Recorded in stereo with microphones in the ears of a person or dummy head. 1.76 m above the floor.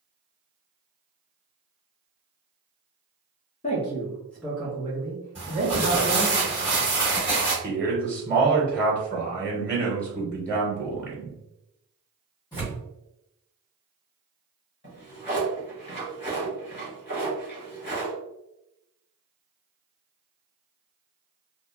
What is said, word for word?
Here, the smaller tad fly and minnows would be gamboling.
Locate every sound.
3.6 s a man speaking: 35° left (ahead or behind), 0.8 m; by 6.3 s 45° right (ahead or behind), 1.5 m
5.3 s crumpling: 15° right (ahead or behind), 1.7 m
7.6 s a man speaking: 15° right (ahead or behind), 0.7 m
12.5 s tearing paper: 20° left (ahead or behind), 1.5 m
14.8 s a drawer: 35° left (ahead or behind), 1.8 m